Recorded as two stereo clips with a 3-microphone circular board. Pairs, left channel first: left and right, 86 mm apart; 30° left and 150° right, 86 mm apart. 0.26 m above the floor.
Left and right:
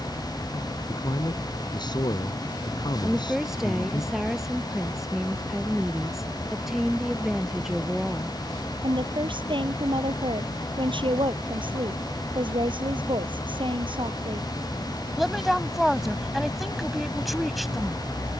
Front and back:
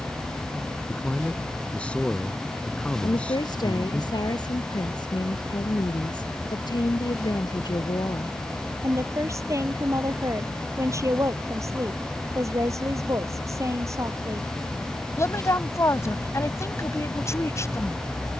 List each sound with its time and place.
0.9 s a man speaking: 105° left
3.0 s a woman speaking: 5° right
8.8 s a woman speaking: 95° right
15.2 s a woman speaking: straight ahead